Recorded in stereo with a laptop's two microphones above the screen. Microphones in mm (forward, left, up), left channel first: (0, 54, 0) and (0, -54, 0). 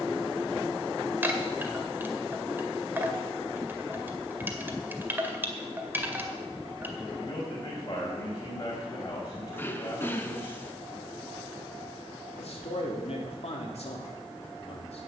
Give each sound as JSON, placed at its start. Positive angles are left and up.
{"t": 1.2, "sound": "a chime", "side_deg": -20, "distance_m": 1.9}
{"t": 7.1, "sound": "a man speaking", "side_deg": 40, "distance_m": 5.5}
{"t": 9.6, "sound": "throat clearing", "side_deg": 20, "distance_m": 1.1}
{"t": 12.4, "sound": "a man speaking", "side_deg": 75, "distance_m": 2.5}